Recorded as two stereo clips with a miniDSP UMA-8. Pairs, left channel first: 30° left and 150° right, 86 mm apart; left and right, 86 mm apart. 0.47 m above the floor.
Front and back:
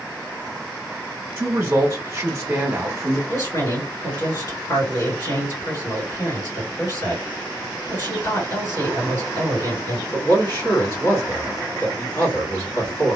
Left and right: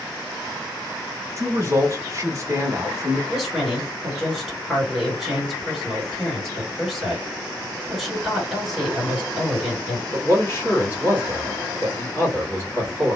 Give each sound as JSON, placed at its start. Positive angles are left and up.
{"t": 1.4, "sound": "a man speaking", "azimuth_deg": -115, "distance_m": 0.9}
{"t": 3.3, "sound": "a woman speaking", "azimuth_deg": 0, "distance_m": 2.0}
{"t": 10.1, "sound": "a man speaking", "azimuth_deg": 55, "distance_m": 1.7}